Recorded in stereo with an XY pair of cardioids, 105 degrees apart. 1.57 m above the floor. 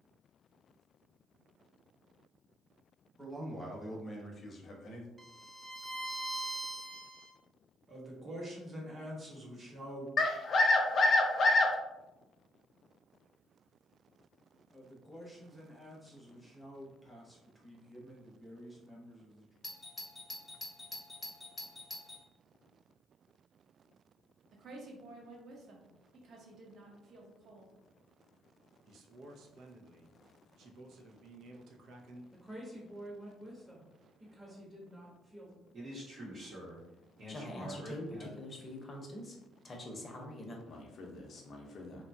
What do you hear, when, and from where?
3.2 s a man speaking: 10° right, 1.2 m; by 5.1 s 65° left, 0.7 m
5.2 s a violin: 25° right, 0.5 m
7.9 s a man speaking: 35° right, 1.1 m
10.2 s a scream: 45° left, 0.6 m
14.7 s a man speaking: 10° left, 0.9 m
19.6 s a doorbell: 10° left, 0.6 m
24.5 s a woman speaking: 65° right, 0.8 m
28.9 s a man speaking: 65° right, 0.5 m
32.3 s a woman speaking: 10° right, 0.9 m
35.7 s a man speaking: 50° right, 0.9 m
37.3 s a woman speaking: 30° left, 0.7 m
40.7 s a man speaking: 50° left, 0.5 m